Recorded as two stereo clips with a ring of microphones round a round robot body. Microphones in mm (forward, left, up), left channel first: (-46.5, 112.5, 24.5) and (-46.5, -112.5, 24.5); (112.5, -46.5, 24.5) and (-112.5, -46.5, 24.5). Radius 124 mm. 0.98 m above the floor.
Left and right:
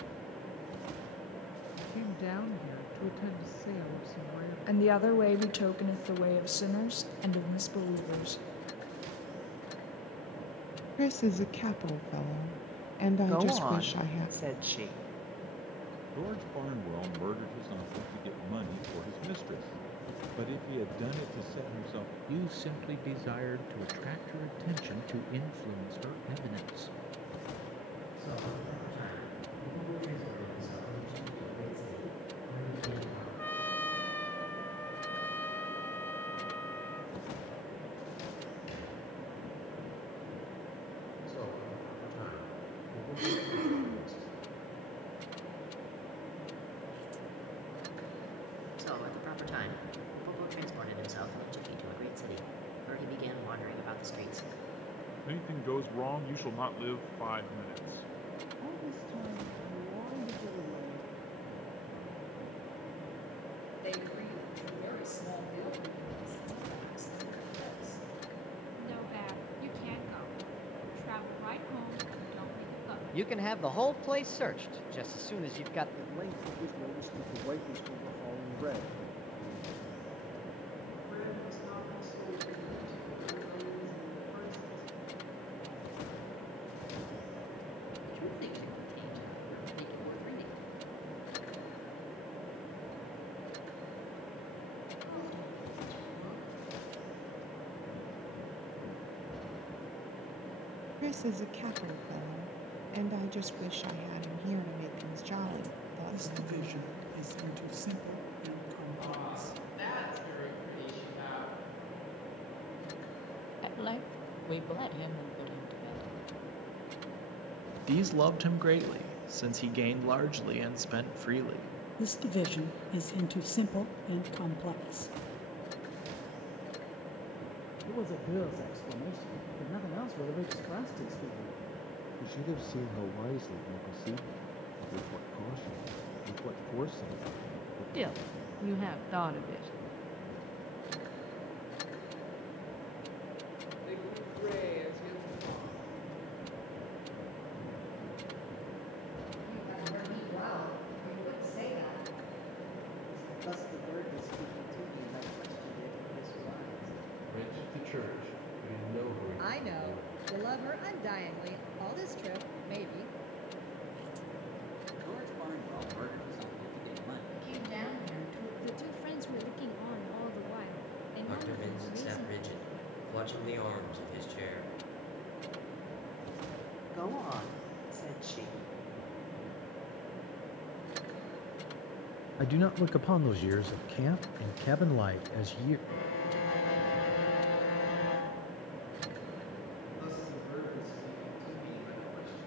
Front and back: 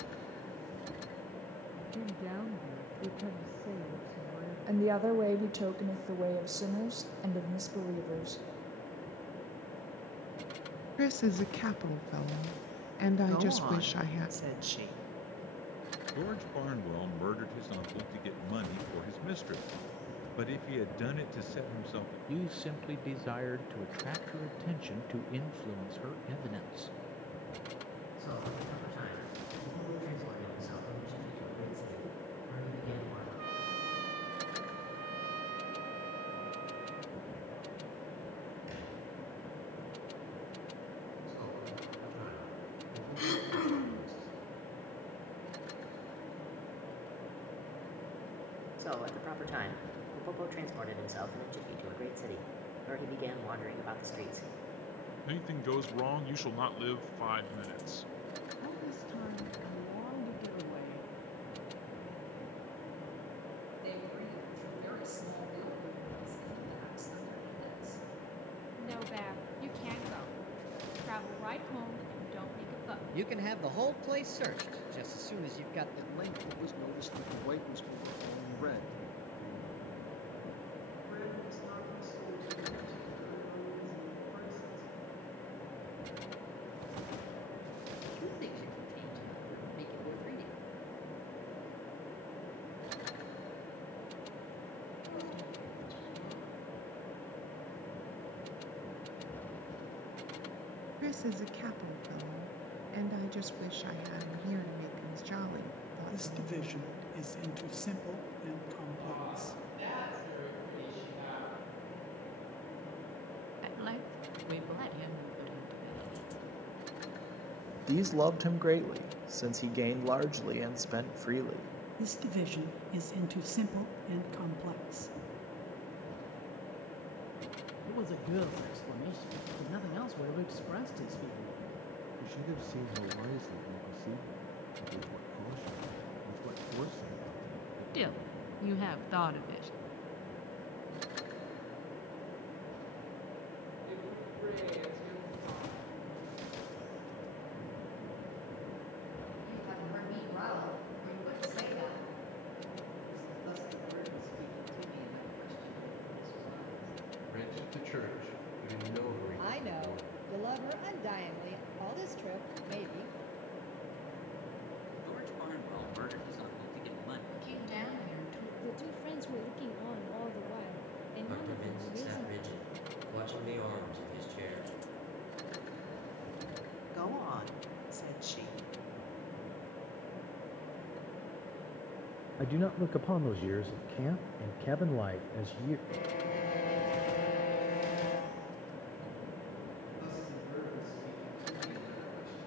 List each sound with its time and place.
1.8 s a woman speaking: 100° left, 0.6 m
4.7 s a woman speaking: 105° left, 1.1 m
11.0 s a woman speaking: 30° left, 0.9 m
13.3 s a woman speaking: 170° right, 1.1 m
16.1 s a man speaking: 25° right, 0.6 m
22.3 s a man speaking: 95° right, 0.6 m
28.2 s a man speaking: 30° left, 10 m
33.4 s a trumpet: 170° left, 1.5 m
38.7 s a thud: 100° left, 9 m
41.3 s a man speaking: 160° left, 4.5 m
43.2 s throat clearing: 30° right, 3 m
48.8 s a man speaking: 100° right, 3.5 m
55.3 s a man speaking: 10° left, 0.6 m
58.6 s a woman speaking: 20° right, 1.5 m
63.8 s a woman speaking: 145° left, 6.5 m
68.8 s a woman speaking: 90° right, 1.5 m
73.1 s a man speaking: 170° left, 0.8 m
76.0 s a man speaking: 10° right, 1.3 m
81.1 s a woman speaking: 45° left, 9 m
88.1 s a man speaking: 55° left, 3 m
95.0 s a woman speaking: 55° left, 4.5 m
101.0 s a woman speaking: 150° right, 1.6 m
106.1 s a man speaking: 85° right, 1.9 m
109.0 s a woman speaking: 115° left, 9.5 m
113.6 s a woman speaking: 155° left, 1.4 m
117.9 s a man speaking: 105° right, 1.0 m
122.0 s a man speaking: 155° left, 1.4 m
127.9 s a man speaking: 15° left, 1.0 m
132.2 s a man speaking: 160° left, 0.6 m
137.9 s a woman speaking: 5° right, 0.9 m
143.9 s a woman speaking: 135° left, 3 m
149.4 s a woman speaking: 25° left, 5 m
153.4 s a man speaking: 165° left, 3 m
157.3 s a man speaking: 25° right, 3.5 m
159.4 s a woman speaking: 125° right, 1.3 m
165.1 s a man speaking: 15° right, 3 m
167.3 s a woman speaking: 5° right, 9.5 m
168.6 s a woman speaking: 65° left, 1.6 m
171.3 s a man speaking: 130° left, 3.5 m
176.9 s a woman speaking: 5° left, 2.5 m
182.4 s a man speaking: 85° left, 0.5 m
185.9 s a violin: 55° left, 1.3 m
190.0 s a man speaking: 55° left, 8 m